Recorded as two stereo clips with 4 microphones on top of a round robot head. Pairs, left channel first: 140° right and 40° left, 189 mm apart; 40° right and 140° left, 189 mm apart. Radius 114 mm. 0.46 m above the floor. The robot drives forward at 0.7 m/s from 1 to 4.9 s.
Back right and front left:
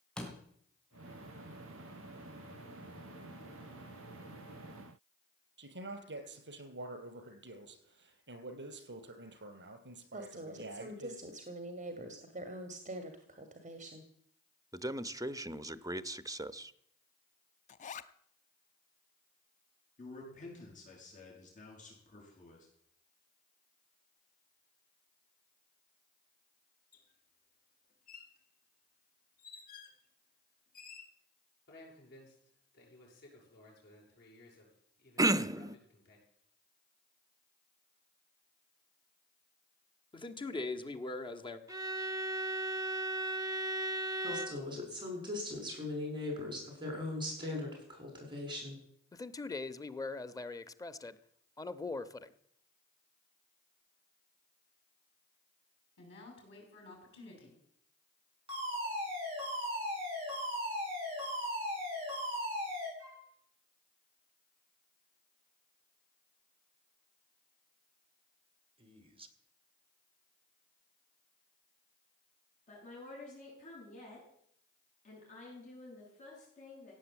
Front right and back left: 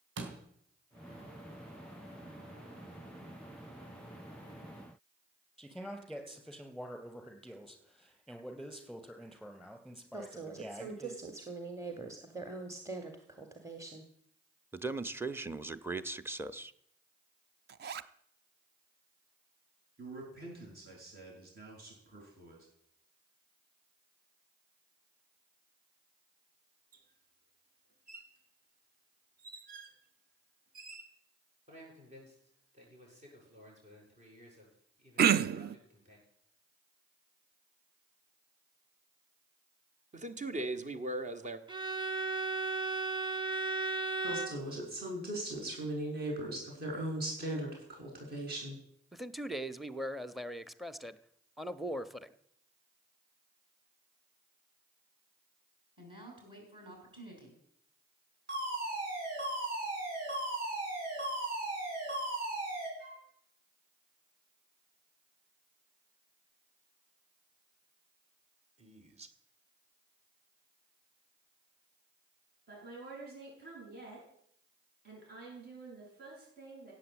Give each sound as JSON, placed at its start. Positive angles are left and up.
{"t": 0.2, "sound": "a door slam", "azimuth_deg": 135, "distance_m": 2.5}
{"t": 5.6, "sound": "a man speaking", "azimuth_deg": 50, "distance_m": 3.0}
{"t": 10.1, "sound": "a woman speaking", "azimuth_deg": 70, "distance_m": 1.7}
{"t": 14.7, "sound": "a man speaking", "azimuth_deg": 80, "distance_m": 0.8}
{"t": 17.7, "sound": "a zipper", "azimuth_deg": 170, "distance_m": 0.6}
{"t": 20.0, "sound": "a man speaking", "azimuth_deg": 175, "distance_m": 7.0}
{"t": 26.9, "sound": "a squeak", "azimuth_deg": 180, "distance_m": 1.9}
{"t": 31.7, "sound": "a man speaking", "azimuth_deg": -170, "distance_m": 8.0}
{"t": 35.2, "sound": "throat clearing", "azimuth_deg": 110, "distance_m": 0.6}
{"t": 40.1, "sound": "a man speaking", "azimuth_deg": 165, "distance_m": 1.6}
{"t": 41.7, "sound": "a violin", "azimuth_deg": 95, "distance_m": 1.3}
{"t": 44.2, "sound": "a woman speaking", "azimuth_deg": 105, "distance_m": 7.0}
{"t": 49.1, "sound": "a man speaking", "azimuth_deg": -130, "distance_m": 0.8}
{"t": 56.0, "sound": "a woman speaking", "azimuth_deg": -155, "distance_m": 7.0}
{"t": 58.5, "sound": "a fire alarm", "azimuth_deg": 100, "distance_m": 9.5}
{"t": 63.0, "sound": "a flute", "azimuth_deg": 115, "distance_m": 9.0}
{"t": 68.8, "sound": "a man speaking", "azimuth_deg": 95, "distance_m": 2.0}
{"t": 72.7, "sound": "a woman speaking", "azimuth_deg": 175, "distance_m": 7.0}